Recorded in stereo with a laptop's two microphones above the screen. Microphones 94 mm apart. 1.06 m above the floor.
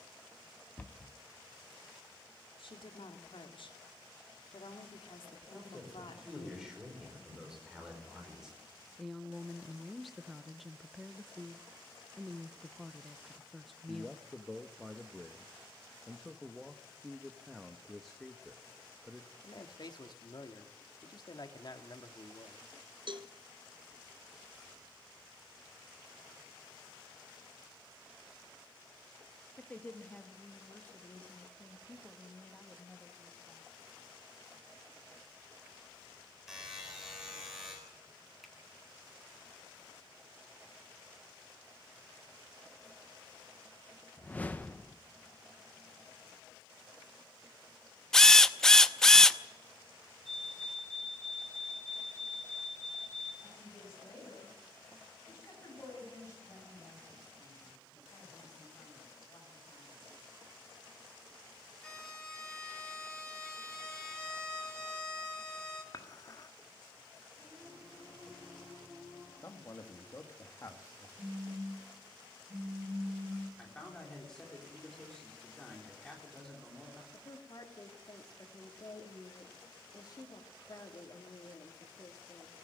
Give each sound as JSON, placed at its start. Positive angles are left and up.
{"t": 0.8, "sound": "a cupboard door", "side_deg": 15, "distance_m": 1.0}
{"t": 2.6, "sound": "a woman speaking", "side_deg": 70, "distance_m": 2.0}
{"t": 5.5, "sound": "a man speaking", "side_deg": -5, "distance_m": 4.5}
{"t": 9.0, "sound": "a woman speaking", "side_deg": 0, "distance_m": 0.7}
{"t": 13.9, "sound": "a man speaking", "side_deg": 0, "distance_m": 1.3}
{"t": 19.4, "sound": "a man speaking", "side_deg": 50, "distance_m": 1.7}
{"t": 23.1, "sound": "a cowbell", "side_deg": -60, "distance_m": 0.8}
{"t": 29.6, "sound": "a woman speaking", "side_deg": 20, "distance_m": 1.3}
{"t": 36.5, "sound": "a buzzer", "side_deg": -5, "distance_m": 4.0}
{"t": 38.4, "sound": "a finger snap", "side_deg": 5, "distance_m": 1.0}
{"t": 44.2, "sound": "a whoosh", "side_deg": 15, "distance_m": 0.7}
{"t": 48.1, "sound": "a drill", "side_deg": 5, "distance_m": 0.7}
{"t": 50.2, "sound": "a fire alarm", "side_deg": 5, "distance_m": 7.5}
{"t": 53.4, "sound": "a woman speaking", "side_deg": 30, "distance_m": 6.5}
{"t": 56.5, "sound": "a woman speaking", "side_deg": 35, "distance_m": 5.5}
{"t": 61.8, "sound": "a violin", "side_deg": 5, "distance_m": 3.5}
{"t": 65.9, "sound": "dishes clattering", "side_deg": 45, "distance_m": 1.2}
{"t": 67.3, "sound": "singing", "side_deg": 0, "distance_m": 7.0}
{"t": 69.4, "sound": "a man speaking", "side_deg": 35, "distance_m": 1.5}
{"t": 71.2, "sound": "a phone buzzing", "side_deg": -45, "distance_m": 6.0}
{"t": 73.6, "sound": "a man speaking", "side_deg": 10, "distance_m": 3.5}
{"t": 77.1, "sound": "a woman speaking", "side_deg": 45, "distance_m": 2.5}